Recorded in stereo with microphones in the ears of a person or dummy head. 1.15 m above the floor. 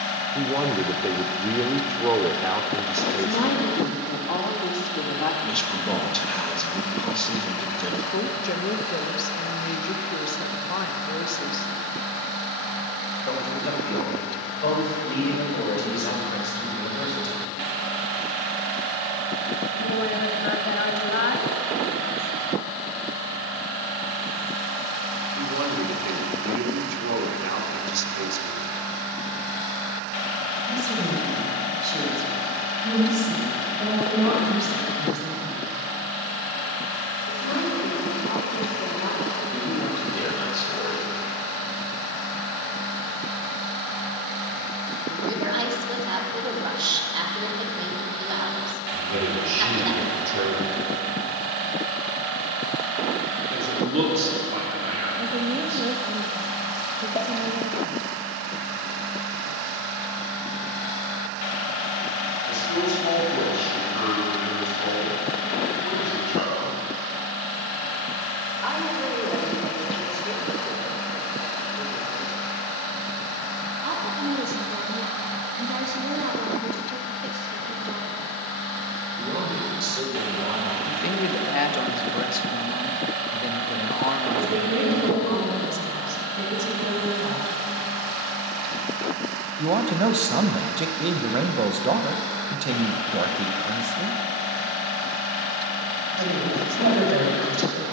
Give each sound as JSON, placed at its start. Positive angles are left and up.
{"t": 0.3, "sound": "a man speaking", "side_deg": -15, "distance_m": 0.6}
{"t": 3.1, "sound": "a woman speaking", "side_deg": 65, "distance_m": 2.0}
{"t": 5.4, "sound": "a man speaking", "side_deg": 5, "distance_m": 2.0}
{"t": 8.1, "sound": "a woman speaking", "side_deg": 45, "distance_m": 1.1}
{"t": 13.2, "sound": "a man speaking", "side_deg": 60, "distance_m": 4.0}
{"t": 19.7, "sound": "a woman speaking", "side_deg": 60, "distance_m": 1.8}
{"t": 25.4, "sound": "a man speaking", "side_deg": -70, "distance_m": 1.6}
{"t": 30.7, "sound": "a woman speaking", "side_deg": -20, "distance_m": 4.5}
{"t": 37.3, "sound": "a woman speaking", "side_deg": 70, "distance_m": 5.0}
{"t": 39.5, "sound": "a man speaking", "side_deg": 45, "distance_m": 4.5}
{"t": 45.1, "sound": "a woman speaking", "side_deg": -25, "distance_m": 3.0}
{"t": 48.9, "sound": "a man speaking", "side_deg": -80, "distance_m": 5.0}
{"t": 53.5, "sound": "a man speaking", "side_deg": -35, "distance_m": 2.5}
{"t": 55.2, "sound": "a woman speaking", "side_deg": -40, "distance_m": 0.9}
{"t": 57.1, "sound": "a pop", "side_deg": 20, "distance_m": 1.3}
{"t": 62.5, "sound": "a man speaking", "side_deg": 75, "distance_m": 3.0}
{"t": 68.6, "sound": "a woman speaking", "side_deg": 5, "distance_m": 4.0}
{"t": 73.8, "sound": "a woman speaking", "side_deg": -40, "distance_m": 1.3}
{"t": 79.2, "sound": "a man speaking", "side_deg": -30, "distance_m": 3.5}
{"t": 80.9, "sound": "a man speaking", "side_deg": 45, "distance_m": 1.1}
{"t": 84.3, "sound": "a woman speaking", "side_deg": -75, "distance_m": 5.0}
{"t": 89.6, "sound": "a man speaking", "side_deg": -35, "distance_m": 0.6}
{"t": 96.2, "sound": "a woman speaking", "side_deg": -65, "distance_m": 5.0}